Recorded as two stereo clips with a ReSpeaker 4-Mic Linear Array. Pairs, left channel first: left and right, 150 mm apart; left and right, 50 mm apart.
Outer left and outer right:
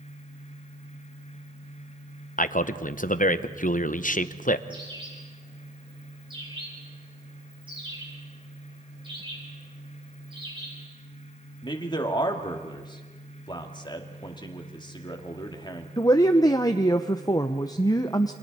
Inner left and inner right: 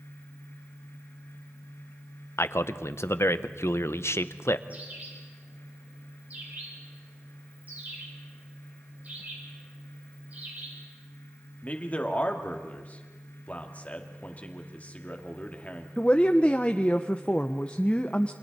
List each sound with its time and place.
2.4 s a man speaking: 65° left (ahead or behind), 0.8 m
4.7 s a bird: 35° right (ahead or behind), 5 m
11.6 s a man speaking: 30° left (ahead or behind), 2 m
16.0 s a woman speaking: 25° left (ahead or behind), 0.6 m